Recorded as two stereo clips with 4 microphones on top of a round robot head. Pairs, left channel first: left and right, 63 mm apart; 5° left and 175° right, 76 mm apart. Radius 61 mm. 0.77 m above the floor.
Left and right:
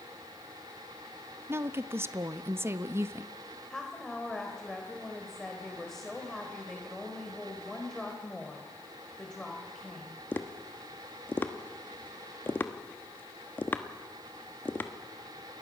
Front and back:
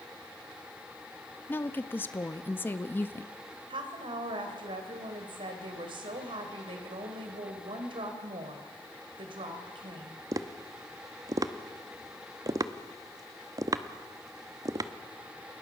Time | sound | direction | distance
1.5 | a woman speaking | 55° right | 0.8 m
3.7 | a woman speaking | 175° left | 3.5 m
10.3 | tapping | 150° left | 1.0 m